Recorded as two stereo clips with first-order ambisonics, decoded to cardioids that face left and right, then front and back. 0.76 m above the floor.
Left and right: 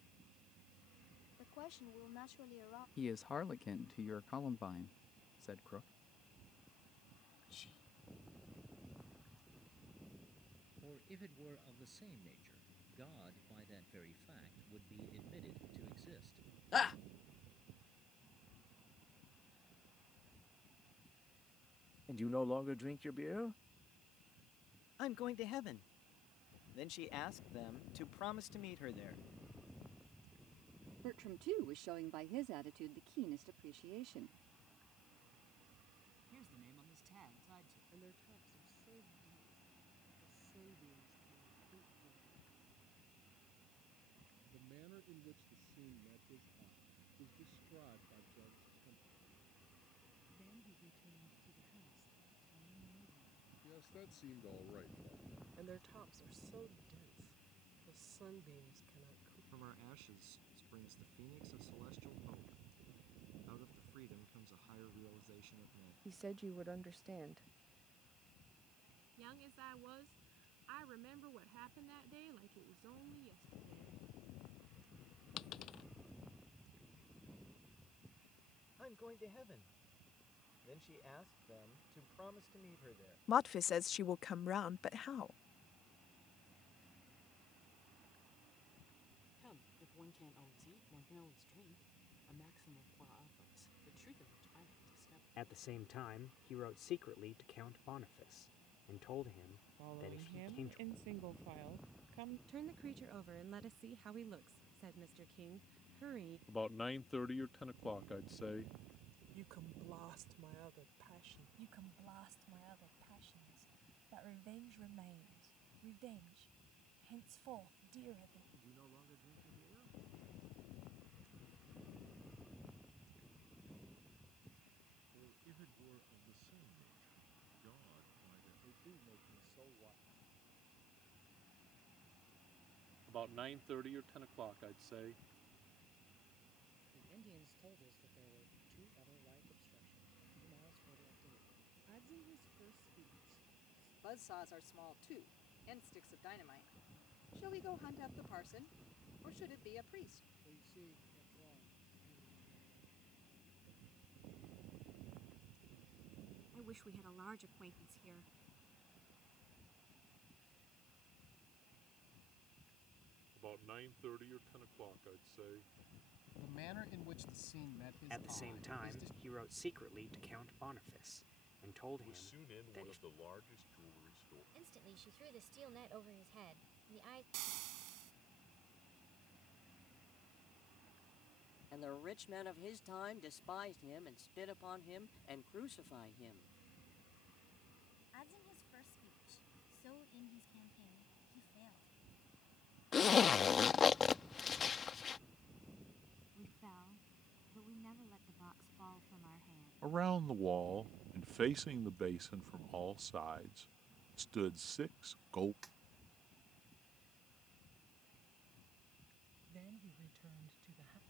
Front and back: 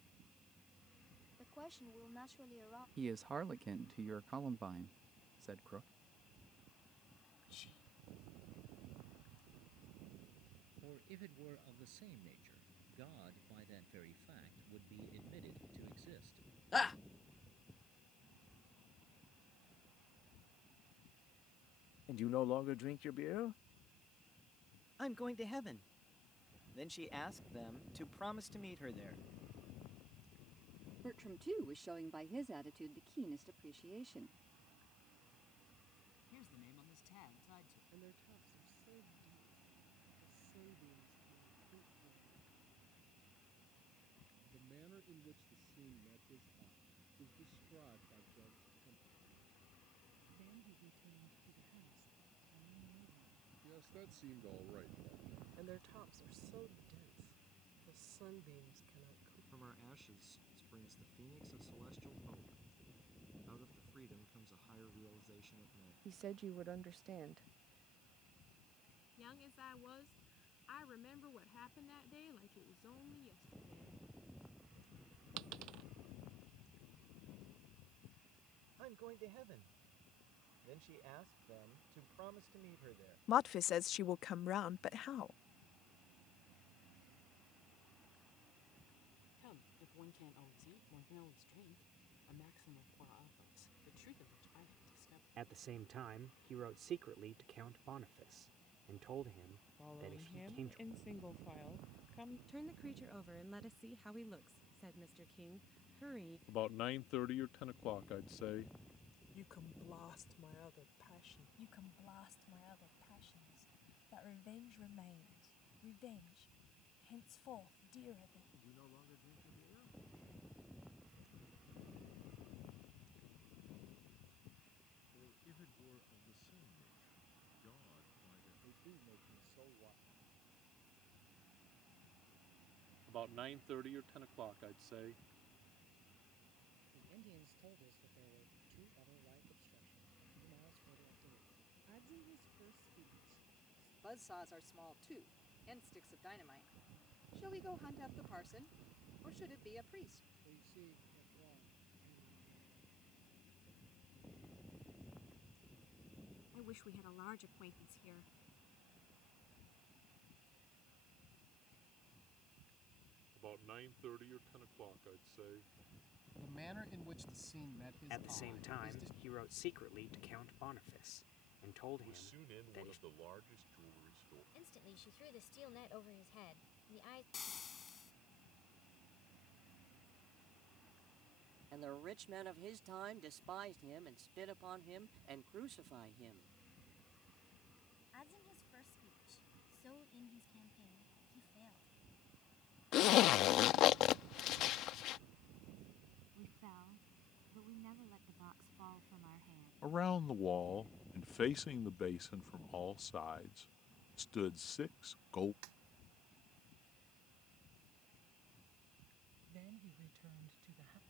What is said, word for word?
The question will naturally arise. He is Harlequin to your Columbine, said Crook. She. Or if it were of the same nature, God, by that very fact, would be admitted to exist. Ah! And you no longer drink your beer? I'm going to heaven. Then she asked them to promise to meet her there. Bertram, too, was showing by his attitude the keenest appreciation. Here's the name on this tag tied to it. And their tops are so deep. The Sabians can The manner in which the scene met his eye is described by Judge Temple. Then he returned to the house, telling Mabel. Yes, that seemed all right. And their tops are so dense, the sunbeams cannot cool. From our ashes springs the phoenix of celestial hope. Out of the freedom comes a higher realization of man. He said you would understand. Young as I was, I remember what happened that day like it was only yesterday. I'm going to heaven. Then she asked them to promise to meet her there. Matve says she will come round, but how? Come, if one can't always eat, one can always drink. A maxim of Poir Avos, the truth of which I have discovered. At the same time, he wrote secretly to Count Boniface, and told him Following that if he him came to in single file, come... Turn the creature over and let us see how he looks, said Mister King. Hurry. About nine thirty or ten o'clock, I'd say. You can blast my other passion. You can blast my other passions, but revenge remains. Revenge, henceforth dearer than... Do you no longer drink your beer? Or if it were of the same nature, God might have... They do make me so wild. About nine thirty or ten o'clock, I'd say. The Indians told us that there were two other light obstructions a few miles further up the river. Adds in his first speech. Buzzsaws are small too, and sticks of dynamite. Shall we go hunt up the parson, or should it be a priest? Well, you see, after all, I wish we had a large acquaintance here. About nine thirty or ten o'clock, I'd say. The manner in which the scene met his At the same time, he wrote secretly to Count Boniface, and told him soon in that one of the largest jewelry stores. Instantly, she threw the steel net over his head, and the eyes... And the rich men of his time despised him, and spit upon him, and crucified him. As in his first speech, so in his campaign, he failed. We fell, but we never let the box fall from our hand. Around the wall, and facing the basin from all sides, stood six gold. Then he returned to the house.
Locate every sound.
1.4 s a woman speaking: 90° left
3.0 s a man speaking: 130° left
7.5 s whispering: 40° left
10.8 s a man speaking: 170° right
16.7 s a shout: 60° left
22.1 s a man speaking: 10° left
25.0 s a man speaking: 85° left
31.0 s a woman speaking: 100° right
36.3 s a man speaking: 25° right
37.9 s a woman speaking: 165° right
44.5 s a man speaking: 115° right
50.3 s a woman speaking: straight behind
53.6 s a man speaking: 140° left
55.6 s a woman speaking: 150° right
59.5 s a man speaking: 100° right
66.0 s a woman speaking: 160° right
69.2 s a woman speaking: 60° right
75.4 s a dropped coin: 140° left
78.8 s a man speaking: 170° left
83.3 s a woman speaking: 40° left
89.4 s a woman speaking: 15° left
95.4 s a man speaking: 130° left
99.8 s a woman speaking: 80° right
102.5 s a woman speaking: 95° right
106.5 s a man speaking: 15° left
109.3 s a woman speaking: 55° right
111.6 s a woman speaking: 50° right
118.5 s a man speaking: 30° right
125.1 s a man speaking: 65° right
128.6 s a man speaking: 160° right
133.1 s a man speaking: 140° right
136.9 s a man speaking: 160° right
141.9 s a woman speaking: 140° right
144.0 s a woman speaking: 85° left
150.4 s a man speaking: 175° left
156.5 s a woman speaking: 15° right
163.3 s a man speaking: 135° right
166.3 s a man speaking: 90° left
168.1 s a man speaking: 5° right
172.0 s a man speaking: 150° left
174.5 s a woman speaking: 35° right
177.3 s frying: 70° right
181.7 s a man speaking: 140° left
188.1 s a woman speaking: 70° left
192.9 s a zipper: 30° left
196.3 s a woman speaking: 175° right
199.8 s a man speaking: 45° right
205.6 s a snare drum: 170° right
209.5 s a woman speaking: 155° right